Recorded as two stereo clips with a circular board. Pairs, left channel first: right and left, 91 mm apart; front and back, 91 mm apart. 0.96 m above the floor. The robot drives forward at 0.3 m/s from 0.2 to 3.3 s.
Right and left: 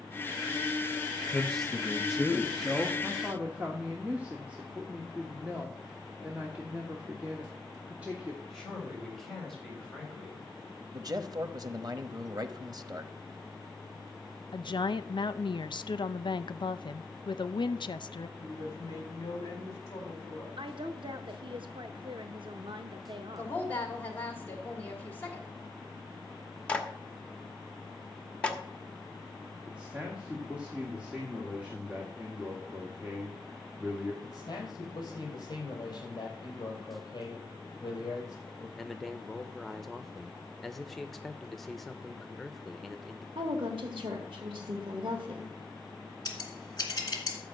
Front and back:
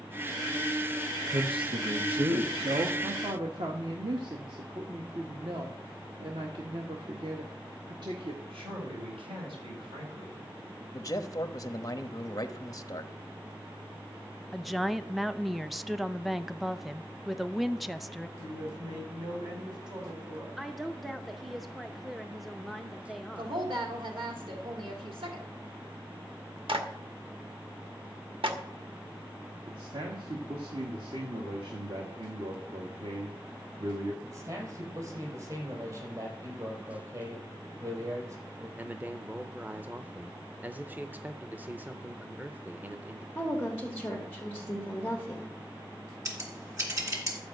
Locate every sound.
1.3 s a man speaking: 175° right, 0.7 m
3.0 s a woman speaking: 160° left, 1.3 m; by 8.4 s 165° left, 1.4 m
8.5 s a man speaking: 175° right, 5 m
10.9 s a man speaking: 50° left, 0.9 m
14.5 s a woman speaking: 90° right, 0.5 m
18.4 s a woman speaking: 145° right, 3.5 m
20.6 s a woman speaking: 90° left, 0.7 m
23.4 s a woman speaking: 160° right, 1.8 m
26.7 s a clap: 165° right, 1.3 m
29.7 s a man speaking: 165° left, 1.6 m
34.2 s a man speaking: 130° right, 4.5 m
38.8 s a man speaking: 175° right, 0.6 m
43.4 s a woman speaking: 80° left, 1.7 m
46.2 s scissors: 130° right, 2.5 m